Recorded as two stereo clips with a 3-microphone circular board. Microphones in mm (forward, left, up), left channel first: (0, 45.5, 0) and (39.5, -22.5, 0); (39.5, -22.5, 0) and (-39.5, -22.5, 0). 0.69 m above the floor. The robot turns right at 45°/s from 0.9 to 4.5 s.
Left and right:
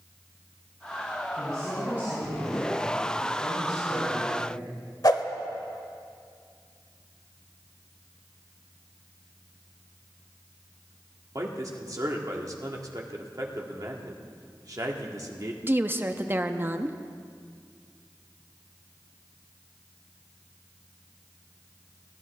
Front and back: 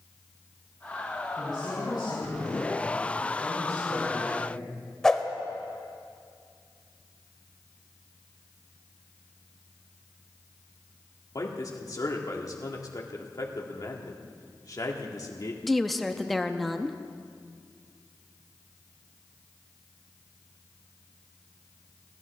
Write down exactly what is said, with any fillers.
Quite disconcerted by this unexpected effect of the magnet, Shaggy disengaged. Do you assert that there are none?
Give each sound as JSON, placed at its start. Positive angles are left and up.
{"t": 1.4, "sound": "a man speaking", "azimuth_deg": -15, "distance_m": 5.0}
{"t": 5.0, "sound": "a whoosh", "azimuth_deg": 85, "distance_m": 0.9}
{"t": 11.3, "sound": "a man speaking", "azimuth_deg": -30, "distance_m": 1.8}
{"t": 15.6, "sound": "a woman speaking", "azimuth_deg": -90, "distance_m": 0.7}